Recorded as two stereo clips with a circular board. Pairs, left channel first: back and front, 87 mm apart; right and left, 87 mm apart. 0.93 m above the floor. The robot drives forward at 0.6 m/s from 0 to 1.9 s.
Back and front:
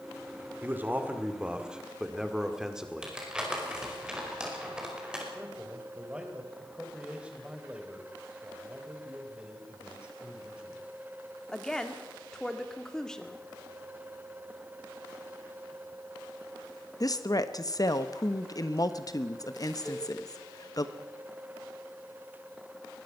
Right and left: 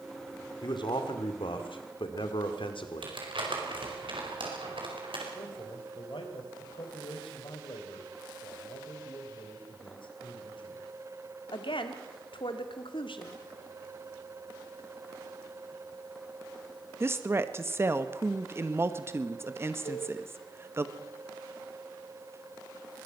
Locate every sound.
0.6 s a man speaking: 65° right, 2.5 m; by 3.2 s 80° right, 2.5 m
3.0 s crumpling: 80° left, 5 m
5.3 s a man speaking: 75° right, 3.5 m
11.5 s a woman speaking: 95° right, 2 m
17.0 s a woman speaking: 145° left, 1.3 m
19.9 s a cowbell: 95° right, 8 m